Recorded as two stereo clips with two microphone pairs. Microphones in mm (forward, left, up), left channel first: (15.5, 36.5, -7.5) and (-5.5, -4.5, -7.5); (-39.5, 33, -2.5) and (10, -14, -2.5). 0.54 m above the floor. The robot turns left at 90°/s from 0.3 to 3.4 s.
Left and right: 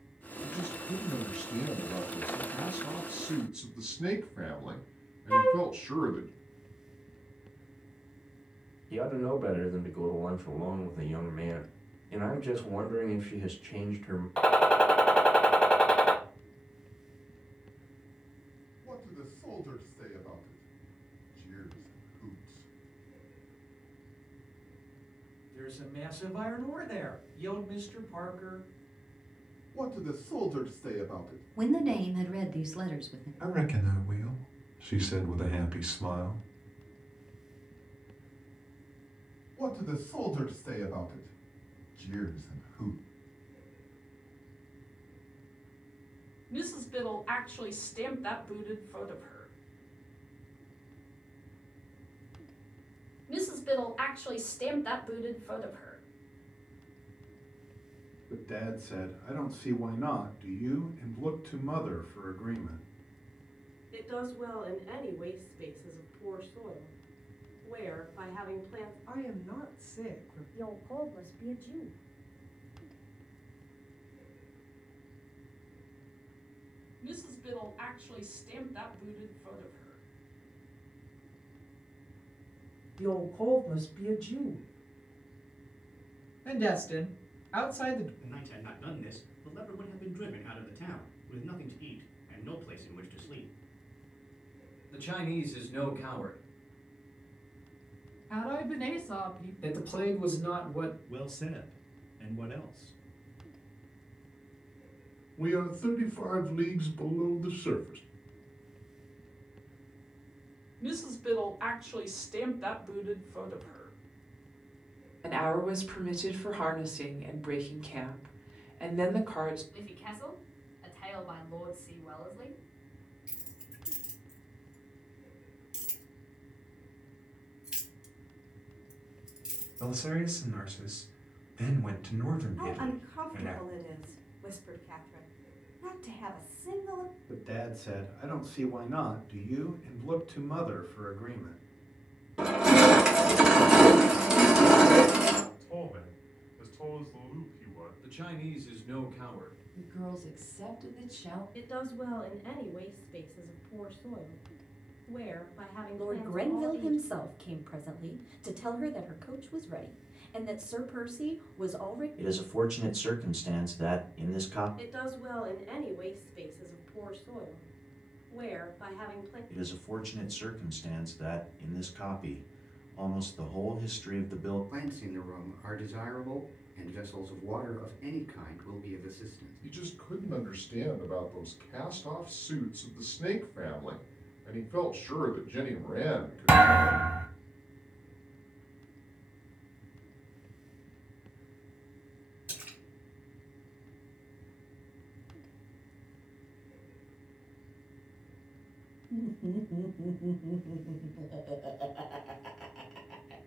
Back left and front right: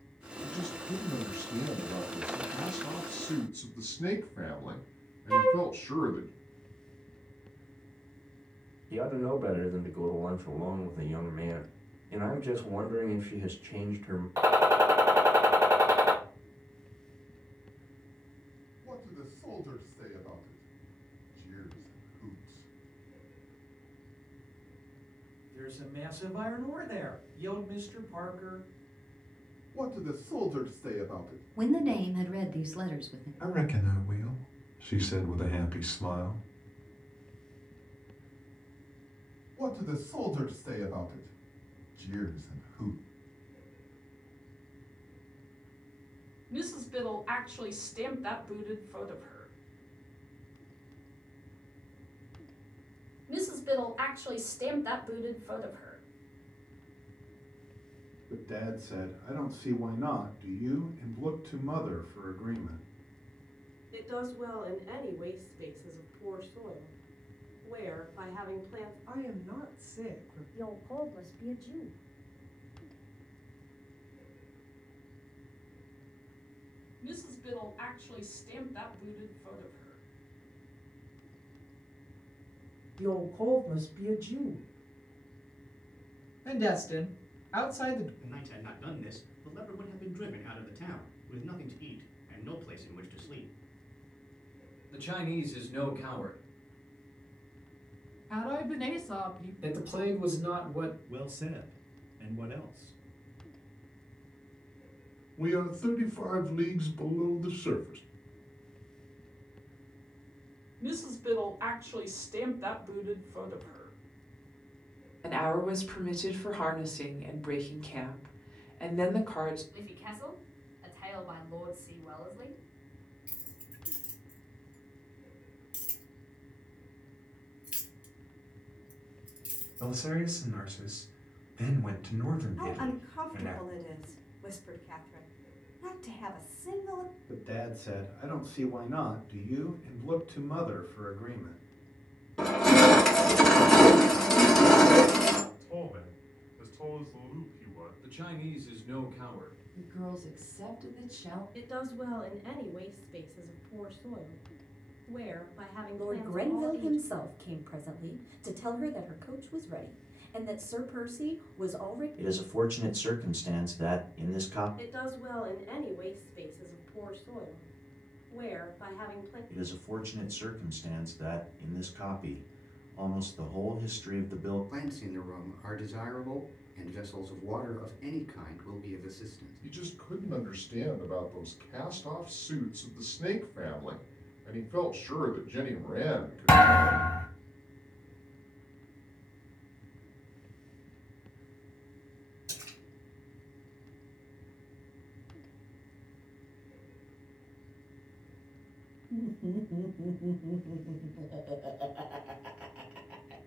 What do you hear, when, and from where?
0.4 s a man speaking: 90° left, 1.2 m; by 6.3 s straight behind, 1.2 m
5.3 s a flute: 60° left, 0.7 m
8.9 s a man speaking: 45° right, 0.8 m
14.4 s a gunshot: 5° right, 0.7 m
18.8 s a man speaking: 5° left, 1.7 m
25.5 s a man speaking: 10° right, 1.8 m
29.7 s a man speaking: 10° left, 1.3 m
31.6 s a woman speaking: 80° right, 0.6 m
33.4 s a man speaking: 170° right, 0.7 m
39.6 s a man speaking: straight ahead, 1.8 m
46.5 s a woman speaking: 20° left, 1.4 m
53.3 s a woman speaking: straight ahead, 1.5 m
58.3 s a man speaking: 10° right, 1.2 m
63.9 s a woman speaking: 70° right, 1.3 m
69.1 s a woman speaking: straight ahead, 0.9 m
70.5 s a woman speaking: 60° left, 1.1 m
77.0 s a woman speaking: straight behind, 1.1 m
83.0 s a woman speaking: 20° right, 1.3 m
86.5 s a woman speaking: 100° left, 1.0 m
88.2 s a man speaking: 75° left, 1.7 m
94.9 s a man speaking: 80° left, 1.7 m
98.3 s a woman speaking: 70° left, 0.7 m
99.6 s a man speaking: 15° left, 1.4 m
101.1 s a man speaking: 10° right, 0.7 m
105.4 s a man speaking: 80° left, 1.2 m
110.8 s a woman speaking: 45° right, 1.3 m
115.2 s a woman speaking: 165° right, 0.8 m
119.7 s a woman speaking: straight ahead, 1.8 m
123.3 s keys jangling: 80° right, 0.6 m
129.8 s a man speaking: 95° right, 1.1 m
132.6 s a woman speaking: 155° right, 0.8 m
137.3 s a man speaking: 140° left, 1.1 m
142.4 s crushing: 160° right, 0.8 m
145.5 s a man speaking: 5° right, 1.7 m
148.0 s a man speaking: 75° right, 0.9 m
149.8 s a woman speaking: 50° right, 1.1 m
151.5 s a woman speaking: 40° left, 0.8 m
156.0 s a woman speaking: 60° right, 0.7 m
162.2 s a man speaking: 50° right, 0.8 m
164.8 s a woman speaking: 160° left, 1.1 m
169.5 s a man speaking: 25° right, 1.0 m
174.7 s a man speaking: 135° right, 0.9 m
179.6 s a man speaking: 85° left, 1.6 m
186.5 s a thud: 165° right, 0.7 m
192.5 s a splash: 75° right, 1.1 m
199.1 s laughter: 15° right, 0.6 m